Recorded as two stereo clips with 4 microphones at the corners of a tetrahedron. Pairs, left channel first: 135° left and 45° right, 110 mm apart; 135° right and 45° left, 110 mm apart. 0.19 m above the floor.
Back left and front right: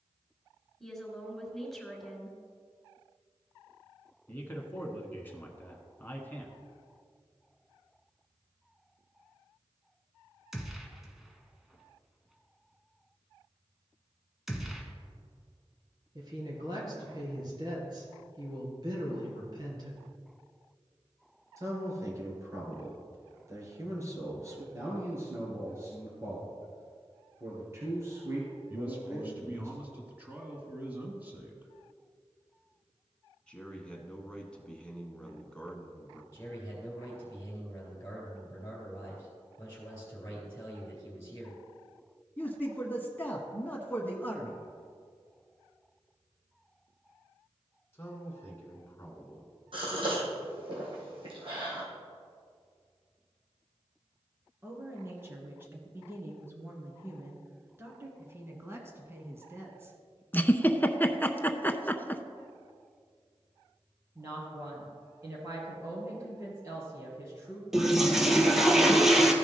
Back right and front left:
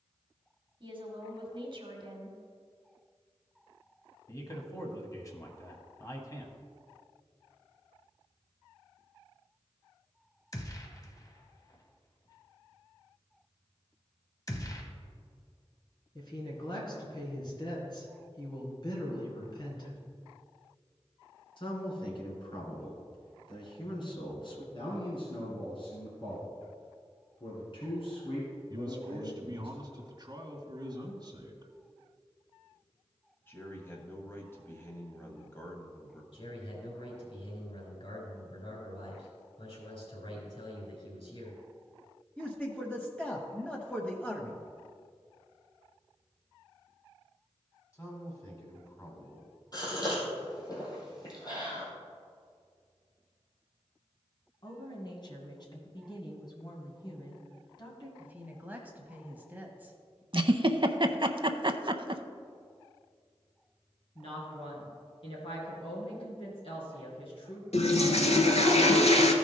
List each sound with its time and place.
0.8 s a woman speaking: 50° left, 1.7 m
4.3 s a man speaking: 165° right, 1.4 m
10.5 s a gunshot: 130° right, 1.2 m
16.1 s a woman speaking: 90° right, 3.5 m
21.6 s a man speaking: 100° right, 2.5 m
24.7 s a man speaking: 105° right, 2.5 m
28.7 s a man speaking: 20° left, 1.9 m
33.5 s a man speaking: 160° right, 1.2 m
36.3 s a man speaking: 160° right, 3.5 m
42.4 s a man speaking: 170° left, 1.0 m
47.9 s a man speaking: 175° right, 2 m
49.7 s a gasp: 85° right, 3 m
54.6 s a woman speaking: 105° right, 2 m
58.2 s a woman speaking: 10° right, 1.3 m
60.3 s a giggle: 70° left, 0.5 m
64.2 s a woman speaking: 105° right, 3.5 m
67.7 s a toilet flushing: 130° right, 1.0 m